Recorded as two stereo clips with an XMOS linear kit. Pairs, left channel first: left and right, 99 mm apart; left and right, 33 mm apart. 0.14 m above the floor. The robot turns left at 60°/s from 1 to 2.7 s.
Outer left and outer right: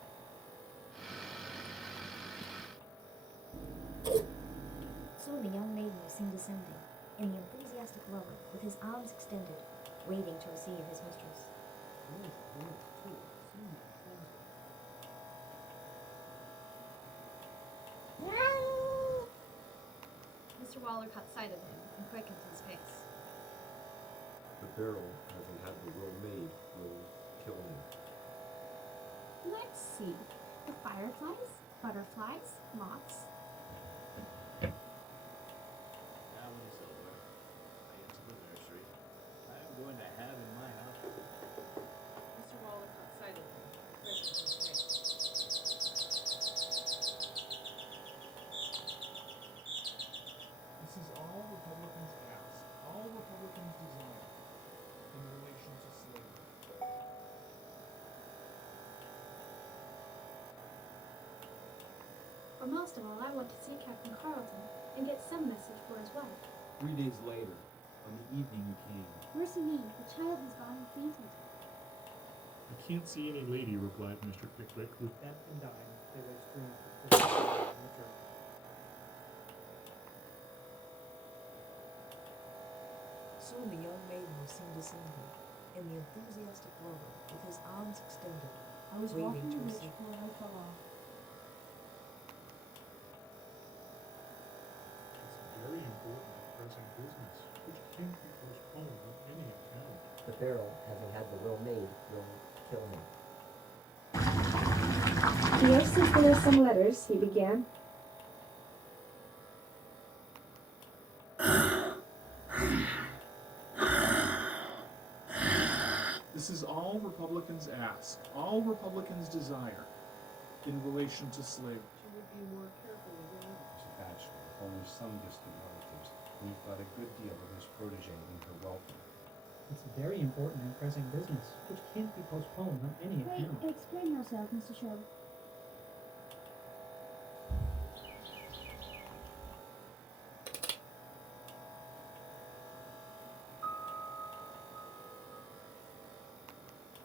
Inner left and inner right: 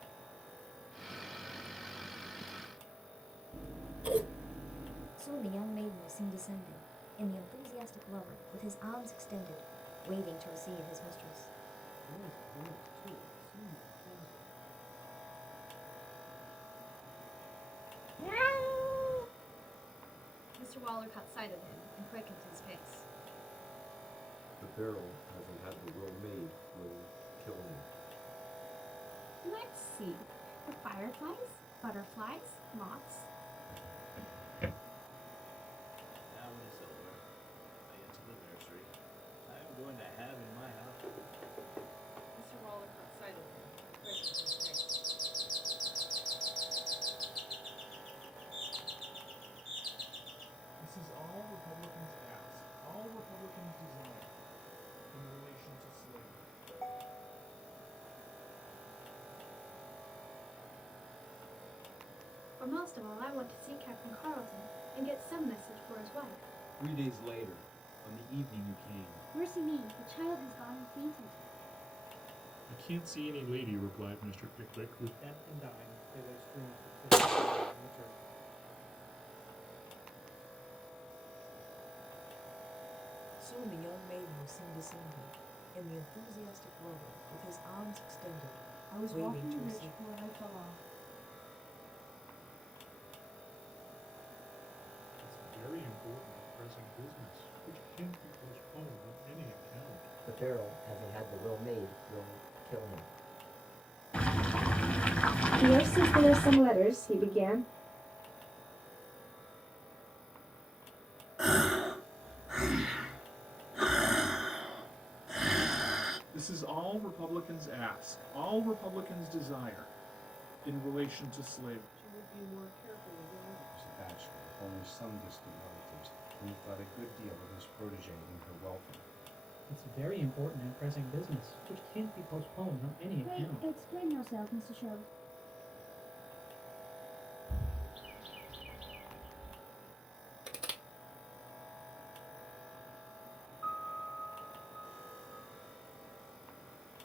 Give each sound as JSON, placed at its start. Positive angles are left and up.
{"t": 3.5, "sound": "scissors", "side_deg": -45, "distance_m": 0.7}
{"t": 5.2, "sound": "a woman speaking", "side_deg": 15, "distance_m": 1.1}
{"t": 12.0, "sound": "a man speaking", "side_deg": -20, "distance_m": 4.5}
{"t": 18.2, "sound": "a cat meowing", "side_deg": 40, "distance_m": 0.6}
{"t": 20.6, "sound": "a woman speaking", "side_deg": 10, "distance_m": 1.1}
{"t": 24.6, "sound": "a man speaking", "side_deg": 5, "distance_m": 1.4}
{"t": 29.4, "sound": "a woman speaking", "side_deg": -35, "distance_m": 1.2}
{"t": 33.7, "sound": "a drawer", "side_deg": -55, "distance_m": 1.7}
{"t": 36.3, "sound": "a man speaking", "side_deg": -20, "distance_m": 1.8}
{"t": 41.0, "sound": "running footsteps", "side_deg": -25, "distance_m": 2.5}
{"t": 42.3, "sound": "a woman speaking", "side_deg": -15, "distance_m": 2.5}
{"t": 44.0, "sound": "a doorbell", "side_deg": -5, "distance_m": 4.0}
{"t": 50.8, "sound": "a man speaking", "side_deg": 5, "distance_m": 3.0}
{"t": 56.7, "sound": "a ringtone", "side_deg": 20, "distance_m": 1.3}
{"t": 62.6, "sound": "a woman speaking", "side_deg": -40, "distance_m": 2.0}
{"t": 66.8, "sound": "a man speaking", "side_deg": -20, "distance_m": 3.0}
{"t": 69.3, "sound": "a woman speaking", "side_deg": -35, "distance_m": 2.5}
{"t": 72.7, "sound": "a man speaking", "side_deg": -20, "distance_m": 1.2}
{"t": 75.2, "sound": "a man speaking", "side_deg": -20, "distance_m": 3.0}
{"t": 77.1, "sound": "a gunshot", "side_deg": 15, "distance_m": 0.6}
{"t": 83.4, "sound": "a woman speaking", "side_deg": 5, "distance_m": 1.3}
{"t": 88.9, "sound": "a woman speaking", "side_deg": -30, "distance_m": 1.5}
{"t": 95.2, "sound": "a man speaking", "side_deg": -30, "distance_m": 2.0}
{"t": 100.3, "sound": "a man speaking", "side_deg": -25, "distance_m": 3.5}
{"t": 104.1, "sound": "boiling", "side_deg": 30, "distance_m": 0.8}
{"t": 105.6, "sound": "a woman speaking", "side_deg": -15, "distance_m": 3.5}
{"t": 111.4, "sound": "a gasp", "side_deg": -15, "distance_m": 0.6}
{"t": 116.3, "sound": "a man speaking", "side_deg": -40, "distance_m": 1.5}
{"t": 122.0, "sound": "a woman speaking", "side_deg": -15, "distance_m": 3.0}
{"t": 123.7, "sound": "a man speaking", "side_deg": -15, "distance_m": 4.5}
{"t": 129.7, "sound": "a man speaking", "side_deg": -20, "distance_m": 3.0}
{"t": 133.2, "sound": "a woman speaking", "side_deg": 5, "distance_m": 3.5}
{"t": 137.5, "sound": "a bird", "side_deg": -25, "distance_m": 1.1}
{"t": 140.5, "sound": "crushing", "side_deg": -25, "distance_m": 1.1}
{"t": 143.6, "sound": "a piano", "side_deg": -5, "distance_m": 4.0}